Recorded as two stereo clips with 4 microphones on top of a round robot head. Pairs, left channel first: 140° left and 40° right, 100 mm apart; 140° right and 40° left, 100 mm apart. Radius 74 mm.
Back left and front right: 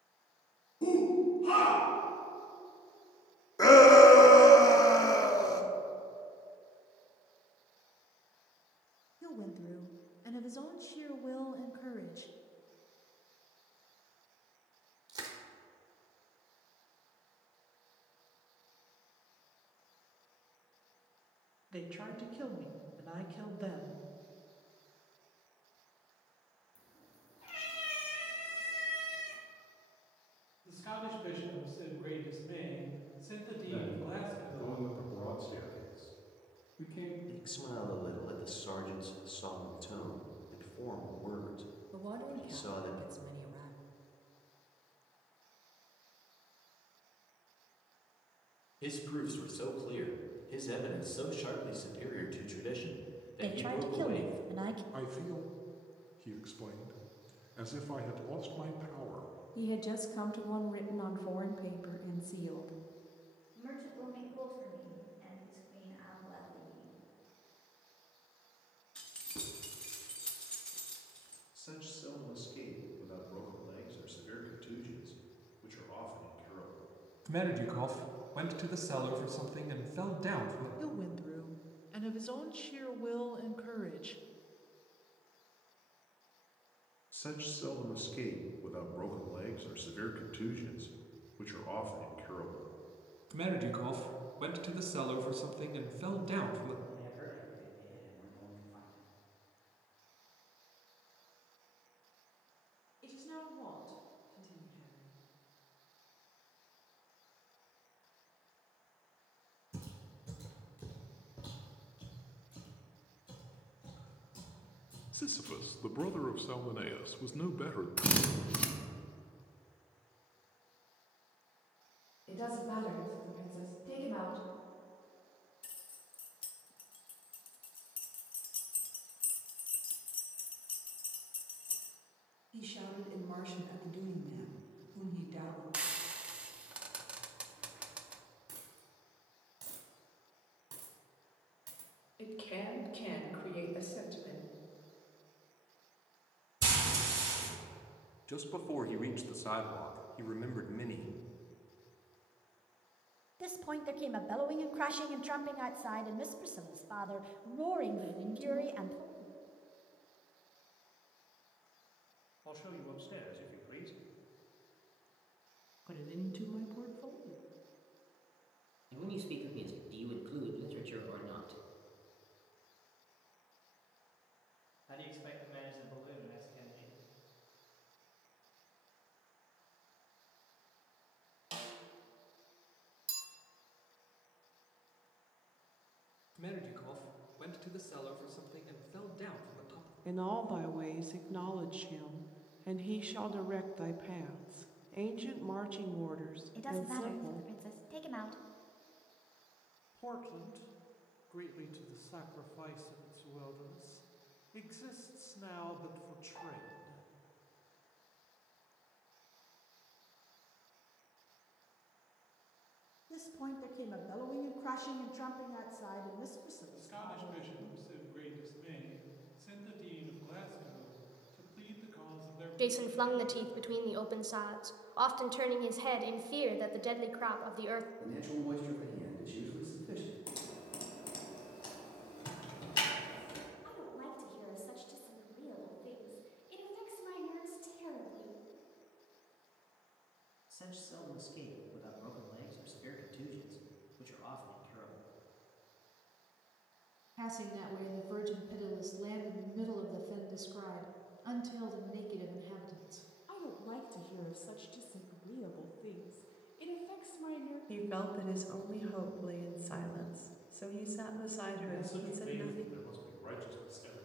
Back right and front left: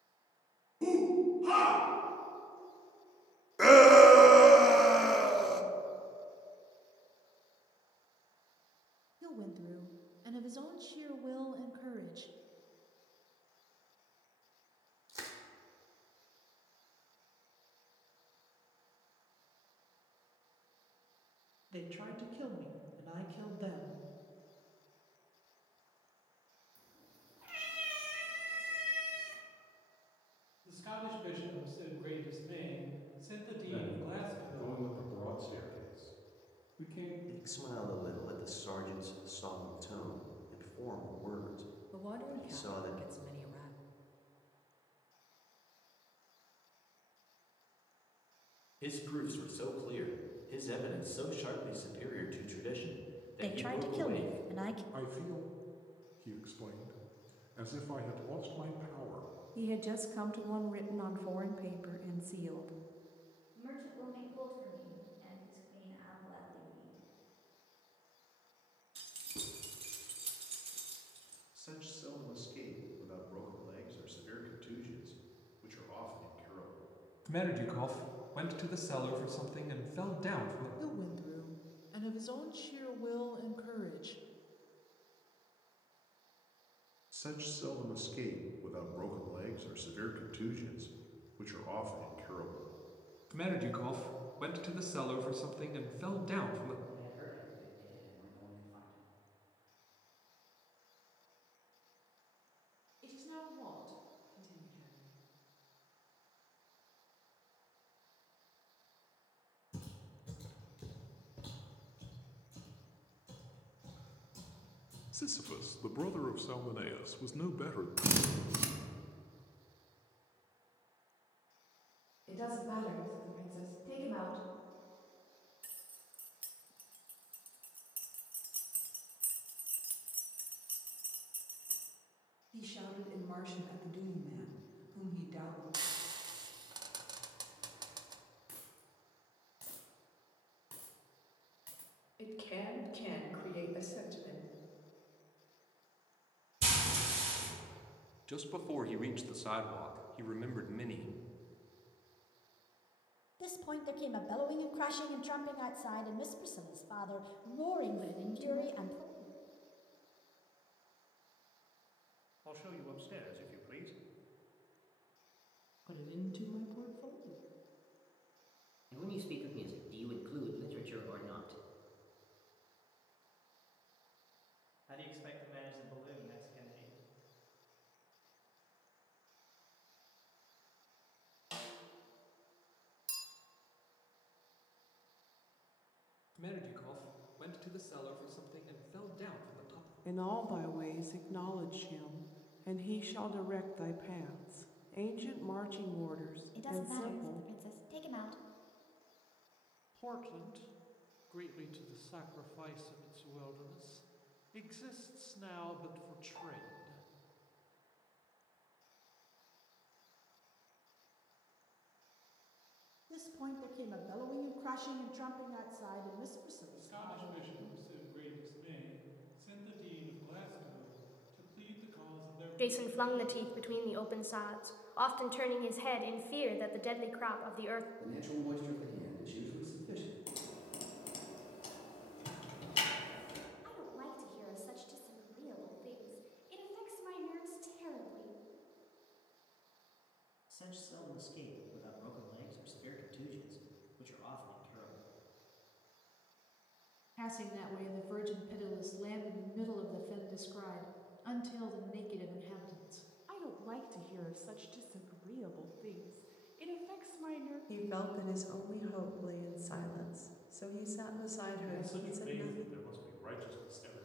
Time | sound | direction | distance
0.8 | a shout | 120° left | 0.7 m
3.6 | a shout | 130° left | 1.0 m
9.2 | a woman speaking | 85° left | 0.6 m
15.1 | crushing | 10° right | 0.6 m
21.7 | a woman speaking | 45° left | 1.3 m
26.8 | a cat meowing | 115° left | 1.3 m
30.6 | a man speaking | 90° left | 2.5 m
33.6 | a man speaking | straight behind | 2.5 m
37.3 | a man speaking | 165° left | 1.1 m
41.9 | a woman speaking | 35° right | 0.8 m
48.8 | a man speaking | 155° left | 1.4 m
53.4 | a woman speaking | 45° right | 0.8 m
54.9 | a man speaking | 35° left | 0.8 m
59.5 | a woman speaking | 100° left | 0.7 m
63.5 | a woman speaking | 50° left | 2.5 m
69.0 | keys jangling | 60° left | 1.1 m
71.5 | a man speaking | 115° left | 2 m
77.2 | a man speaking | 80° right | 0.7 m
80.8 | a woman speaking | 145° right | 0.6 m
87.1 | a man speaking | 85° left | 0.9 m
93.3 | a man speaking | 40° right | 1.0 m
96.9 | a man speaking | 85° left | 2 m
103.0 | a woman speaking | 90° left | 1.7 m
109.7 | footsteps | 90° right | 1.0 m
115.1 | a man speaking | 170° right | 0.5 m
118.0 | a drill | 75° left | 0.8 m
122.3 | a woman speaking | 160° left | 1.8 m
125.6 | keys jangling | 110° left | 0.6 m
132.5 | a woman speaking | 15° right | 1.7 m
135.7 | frying | 35° left | 0.6 m
138.5 | a dropped coin | 20° right | 0.8 m
142.2 | a woman speaking | 160° left | 1.6 m
146.6 | frying | 15° left | 1.7 m
148.3 | a man speaking | 115° left | 0.7 m
153.4 | a woman speaking | 115° right | 0.6 m
158.0 | a woman speaking | 50° right | 0.8 m
162.4 | a man speaking | 105° left | 0.9 m
165.9 | a woman speaking | 150° right | 0.9 m
168.9 | a man speaking | 35° right | 1.2 m
174.9 | a man speaking | 110° left | 1.2 m
181.5 | a snare drum | 45° right | 0.8 m
183.1 | a bell | 10° right | 1.2 m
186.3 | a man speaking | 175° left | 0.7 m
190.1 | a woman speaking | 100° right | 0.5 m
196.6 | a woman speaking | 140° right | 0.7 m
199.9 | a man speaking | 145° left | 0.7 m
206.3 | a piano | 75° left | 1.5 m
213.1 | a woman speaking | 85° left | 0.7 m
216.7 | a man speaking | 55° left | 1.7 m
222.6 | a woman speaking | 75° right | 0.5 m
228.0 | a man speaking | 30° left | 1.1 m
230.3 | typing on a keyboard | 175° right | 1.4 m
233.6 | a woman speaking | 125° left | 1.7 m
240.5 | a man speaking | straight behind | 1.5 m
247.2 | a woman speaking | 60° right | 1.0 m
253.3 | a woman speaking | 115° left | 0.5 m
257.7 | a woman speaking | 160° right | 0.9 m
261.7 | a man speaking | 140° left | 1.8 m